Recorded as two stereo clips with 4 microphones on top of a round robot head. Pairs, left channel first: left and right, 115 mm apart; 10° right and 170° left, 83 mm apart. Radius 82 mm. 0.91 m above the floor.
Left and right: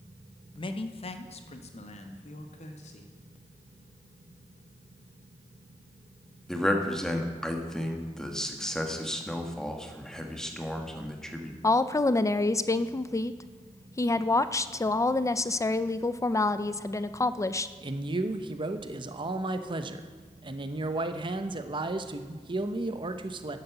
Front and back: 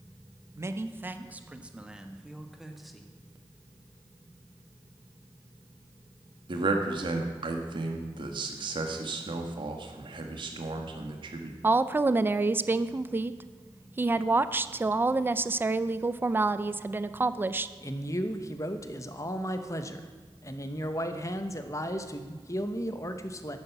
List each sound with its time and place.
0.6 s a man speaking: 125° left, 1.0 m; by 3.1 s 80° left, 2.0 m
6.5 s a man speaking: 175° left, 1.5 m
11.6 s a woman speaking: 130° left, 0.5 m
17.8 s a man speaking: 55° right, 0.9 m